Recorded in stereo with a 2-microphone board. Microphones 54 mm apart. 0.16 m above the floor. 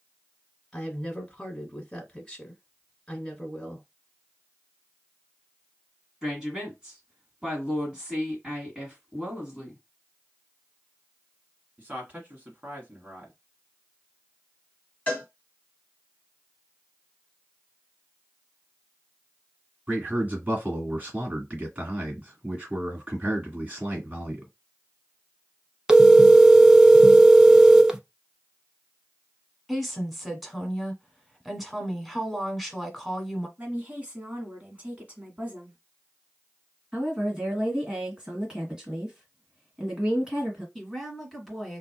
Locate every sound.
0.7 s a woman speaking: 10° left (ahead or behind), 1.1 m
6.2 s a woman speaking: 5° right (ahead or behind), 1.6 m
11.8 s a man speaking: 25° right (ahead or behind), 1.2 m
15.1 s a cowbell: 25° left (ahead or behind), 2 m
19.9 s a man speaking: 30° right (ahead or behind), 1.8 m
25.9 s a phone ringing: 10° right (ahead or behind), 0.7 m
29.7 s a woman speaking: centre (ahead or behind), 1.1 m
33.6 s a woman speaking: 20° right (ahead or behind), 1.5 m
36.9 s a woman speaking: 10° right (ahead or behind), 1.9 m
40.8 s a woman speaking: centre (ahead or behind), 2 m